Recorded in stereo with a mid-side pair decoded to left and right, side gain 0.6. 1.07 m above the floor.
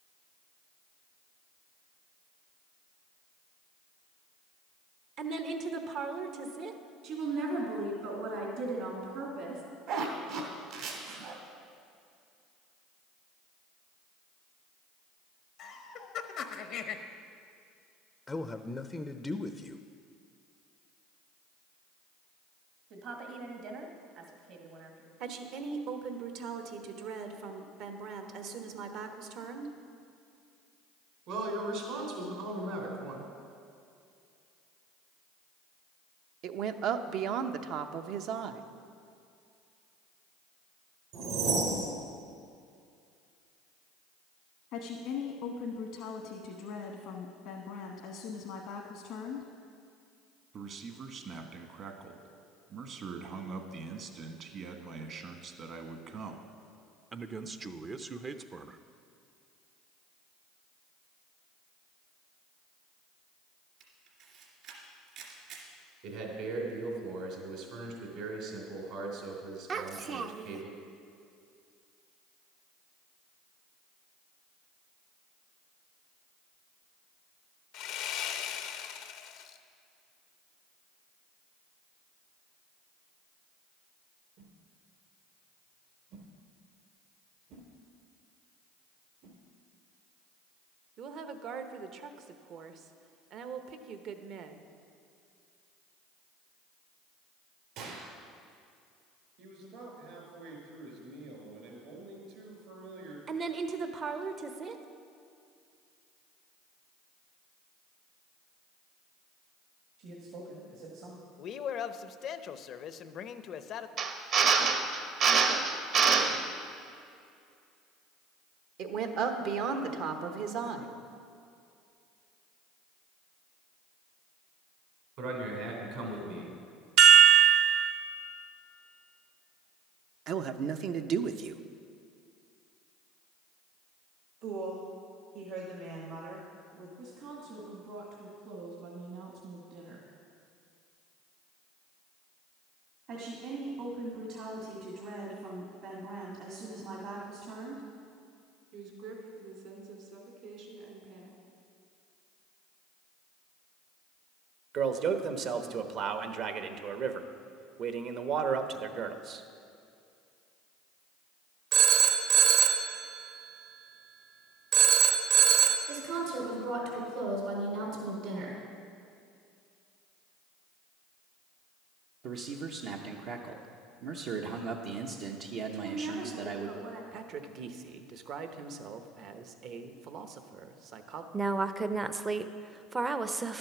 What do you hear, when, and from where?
5.2 s a woman speaking: 60° right, 1.0 m
7.0 s a woman speaking: 65° right, 2.5 m
9.9 s a zipper: 70° right, 2.5 m
15.6 s laughter: 65° left, 0.8 m
18.3 s a man speaking: 20° left, 0.5 m
22.9 s a woman speaking: 65° right, 2 m
25.2 s a woman speaking: 65° right, 1.3 m
31.3 s a woman speaking: 70° right, 3.5 m
36.4 s a woman speaking: 60° right, 0.7 m
41.1 s a whoosh: 65° right, 3.5 m
44.7 s a woman speaking: 70° left, 1.1 m
50.5 s a man speaking: 50° right, 1.4 m
57.1 s a man speaking: 30° right, 0.6 m
63.8 s a camera shutter: 60° right, 2.5 m
66.0 s a man speaking: 65° right, 3 m
69.7 s a child speaking: 45° right, 0.6 m
77.7 s sawing: 70° left, 0.7 m
84.4 s a whoosh: 60° right, 3 m
91.0 s a woman speaking: 55° right, 0.9 m
97.8 s a gunshot: 65° right, 3.5 m
99.4 s a man speaking: 70° right, 4 m
103.3 s a woman speaking: 40° right, 0.7 m
110.0 s a man speaking: 65° right, 1.9 m
111.4 s a man speaking: 50° left, 0.6 m
114.0 s a drill: 50° right, 1.1 m
118.8 s a woman speaking: 70° right, 1.2 m
125.2 s a man speaking: 70° right, 3.5 m
127.0 s a chime: 65° right, 0.8 m
130.3 s a man speaking: 55° right, 0.6 m
134.4 s a woman speaking: 70° right, 1.7 m
137.0 s a woman speaking: 60° right, 2 m
143.1 s a woman speaking: 60° right, 1.9 m
148.7 s a woman speaking: 65° right, 3 m
154.7 s a man speaking: 55° right, 1.0 m
161.7 s a phone ringing: 60° right, 1.2 m
165.9 s a woman speaking: 70° right, 4 m
172.2 s a man speaking: 65° right, 0.8 m
175.7 s a woman speaking: 60° right, 2 m
177.1 s a man speaking: 55° right, 0.9 m
181.3 s a woman speaking: 20° right, 0.6 m